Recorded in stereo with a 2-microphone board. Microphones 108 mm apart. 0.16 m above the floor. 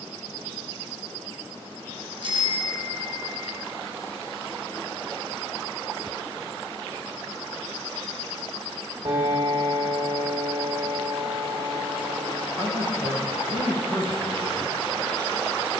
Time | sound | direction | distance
2.2 | a bicycle bell | 50° right (ahead or behind) | 3 m
9.1 | a piano | 55° right (ahead or behind) | 4.5 m
12.6 | a man speaking | 55° right (ahead or behind) | 5 m